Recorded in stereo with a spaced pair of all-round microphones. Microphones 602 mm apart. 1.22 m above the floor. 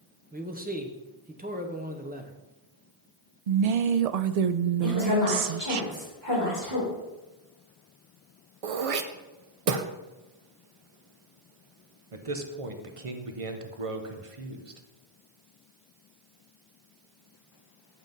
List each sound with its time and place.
0.3 s a man speaking: 15° right (ahead or behind), 0.7 m
3.5 s a woman speaking: 85° right, 0.6 m
4.8 s a woman speaking: 30° right (ahead or behind), 3.5 m
8.6 s throat clearing: 65° right (ahead or behind), 0.6 m
12.1 s a man speaking: 60° right (ahead or behind), 0.8 m